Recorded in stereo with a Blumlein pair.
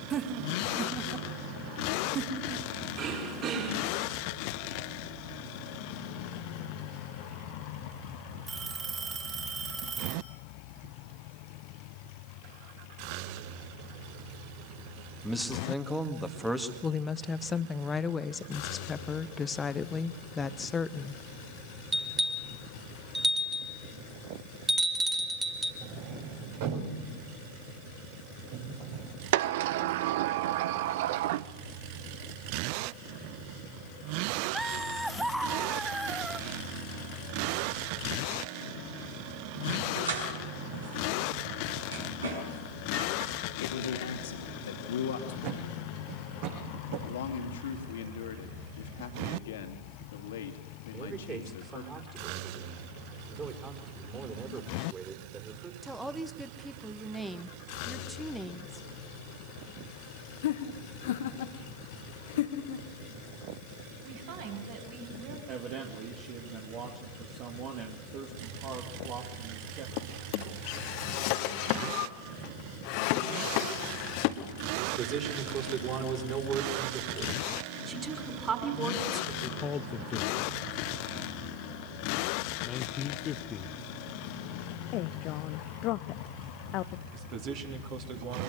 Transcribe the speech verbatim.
Missus Lincoln, the first... Well, he must have something right away, said Missus Pepper, decidedly. That's certain. Tell all these good people your name, your two names. We find that we really... Evidently, she had been watching for someone, and Thurston Park flopped in the second. The position of Costa Iguana was no worse than before. She took the poppy board and... They called for nineteen fifty. Hey, John, drop it. Out the... His position in Costa Iguana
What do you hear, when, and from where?
0.1 s laughter: 25° right, 2 m
3.0 s throat clearing: 35° right, 5.5 m
8.5 s a phone ringing: 25° right, 4.5 m
15.2 s a man speaking: straight ahead, 2 m
16.8 s a woman speaking: 15° left, 1.1 m
21.9 s a bell: 10° right, 1.9 m
25.8 s a sliding door: 50° right, 5 m
29.3 s a sliding door: 50° right, 0.7 m
34.5 s laughter: 5° right, 0.8 m
39.7 s a dog barking: 70° right, 6.5 m
43.6 s a man speaking: 65° left, 2.5 m
45.4 s a thud: 55° right, 6 m
47.1 s a man speaking: 60° left, 2.5 m
50.9 s a man speaking: 20° right, 4.5 m
55.8 s a woman speaking: 5° right, 1.5 m
60.4 s laughter: 60° left, 1.3 m
64.0 s a woman speaking: 55° right, 8 m
65.5 s a man speaking: 40° right, 2.5 m
70.0 s a drawer: 45° left, 1.8 m
74.8 s a man speaking: 35° right, 6 m
77.9 s a woman speaking: 25° right, 5.5 m
79.4 s a man speaking: 25° left, 0.7 m
84.9 s a woman speaking: 40° left, 0.6 m
87.1 s a man speaking: 40° right, 4 m